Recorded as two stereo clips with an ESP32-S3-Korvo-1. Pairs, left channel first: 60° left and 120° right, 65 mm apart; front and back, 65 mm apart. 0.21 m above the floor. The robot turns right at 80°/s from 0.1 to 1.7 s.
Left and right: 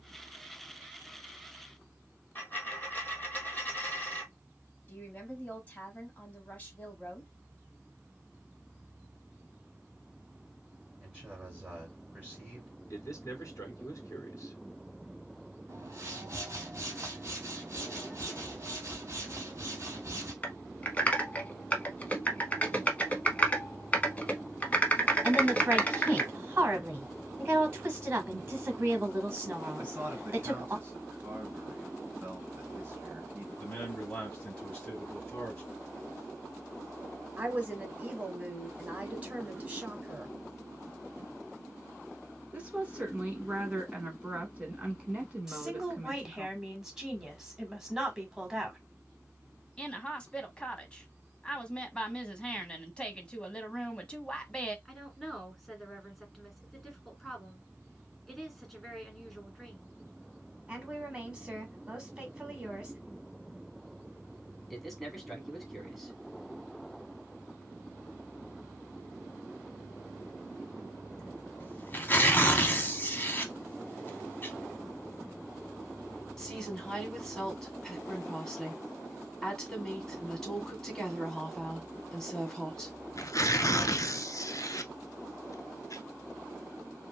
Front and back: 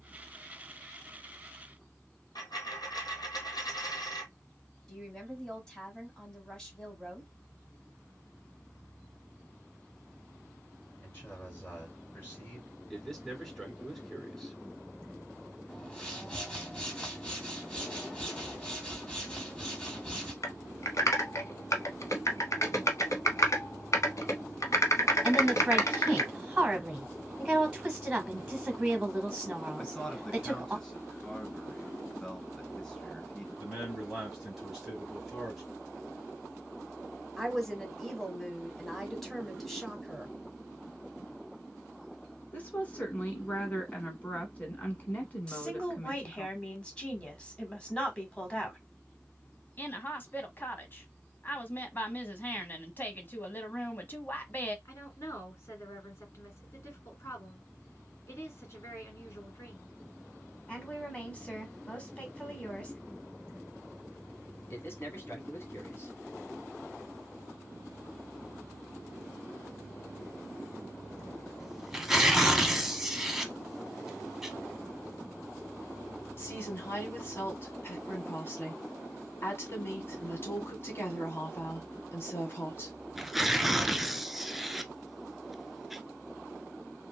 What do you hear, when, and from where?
2.4 s a dropped coin: straight ahead, 1.4 m
4.9 s a woman speaking: 60° left, 1.4 m
11.0 s a man speaking: 55° right, 2.5 m
12.9 s a man speaking: 80° left, 2 m
15.7 s a whoosh: 75° right, 1.7 m
20.4 s typing on a keyboard: straight ahead, 0.8 m
25.2 s a woman speaking: 115° right, 1.2 m
29.8 s a man speaking: 80° right, 2.5 m
33.6 s a man speaking: 90° left, 1.7 m
37.4 s a woman speaking: 80° right, 1.4 m
42.5 s a woman speaking: 55° right, 1.8 m
45.5 s a woman speaking: 50° right, 1.5 m
49.8 s a woman speaking: 5° left, 1.1 m
54.9 s a woman speaking: 30° right, 2.5 m
60.7 s a woman speaking: 55° right, 1.8 m
64.7 s a man speaking: 25° right, 1.9 m
71.6 s tearing paper: 100° left, 0.9 m
76.4 s a woman speaking: 15° right, 2.0 m
83.2 s tearing paper: 95° left, 0.5 m